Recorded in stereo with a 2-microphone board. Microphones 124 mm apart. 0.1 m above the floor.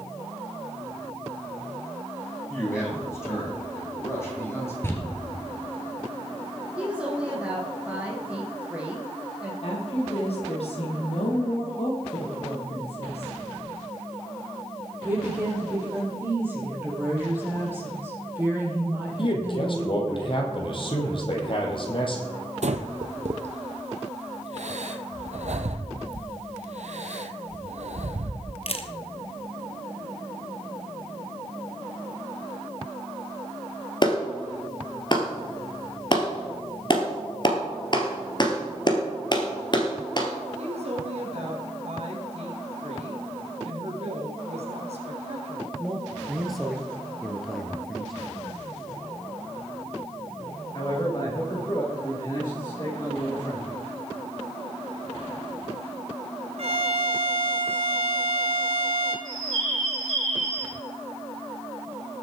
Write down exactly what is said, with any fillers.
You animals turn. Rush the huntsman. He was only about five feet three. And after this, there seemed no more hope for the poor princess. They began to get uneasy under Roger's absence, fearing he might... He had guessed what would happen as soon as they had his message. However, by hook or crook, we managed to stake my little friend.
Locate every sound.
2.5 s a man speaking: 20° left (ahead or behind), 6 m
4.8 s crumpling: 20° left (ahead or behind), 2 m
6.8 s a woman speaking: 10° right (ahead or behind), 3.5 m
9.6 s a woman speaking: 55° left (ahead or behind), 4 m
15.0 s a woman speaking: 15° right (ahead or behind), 4 m
19.2 s a man speaking: 45° left (ahead or behind), 3 m
22.6 s breathing: 70° right (ahead or behind), 1.0 m
28.7 s a camera shutter: 55° left (ahead or behind), 1.2 m
34.0 s a clap: 35° left (ahead or behind), 2 m
40.6 s a woman speaking: 55° right (ahead or behind), 4 m
45.8 s a man speaking: centre (ahead or behind), 1.6 m
50.7 s a man speaking: 40° left (ahead or behind), 5.5 m
56.6 s a violin: 55° right (ahead or behind), 1.8 m
59.2 s a bird: 35° left (ahead or behind), 6.5 m